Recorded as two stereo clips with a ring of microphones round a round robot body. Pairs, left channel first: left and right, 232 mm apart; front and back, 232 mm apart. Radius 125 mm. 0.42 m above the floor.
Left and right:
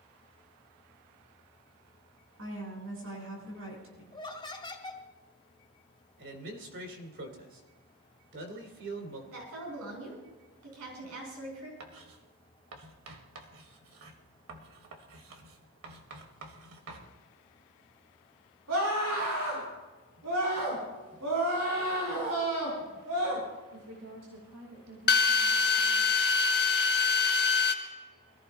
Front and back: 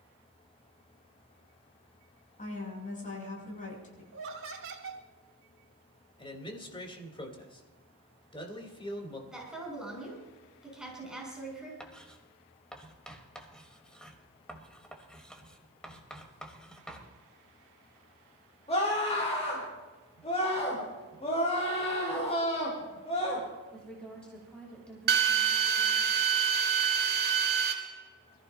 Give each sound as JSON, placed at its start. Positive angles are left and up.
{"t": 2.4, "sound": "a woman speaking", "azimuth_deg": -55, "distance_m": 7.0}
{"t": 4.1, "sound": "laughter", "azimuth_deg": 155, "distance_m": 2.5}
{"t": 6.2, "sound": "a man speaking", "azimuth_deg": -65, "distance_m": 2.5}
{"t": 9.3, "sound": "a woman speaking", "azimuth_deg": -95, "distance_m": 5.0}
{"t": 11.8, "sound": "writing", "azimuth_deg": -85, "distance_m": 1.9}
{"t": 18.7, "sound": "a scream", "azimuth_deg": -60, "distance_m": 4.5}
{"t": 23.7, "sound": "a woman speaking", "azimuth_deg": -85, "distance_m": 3.0}
{"t": 25.1, "sound": "a drill", "azimuth_deg": 125, "distance_m": 2.5}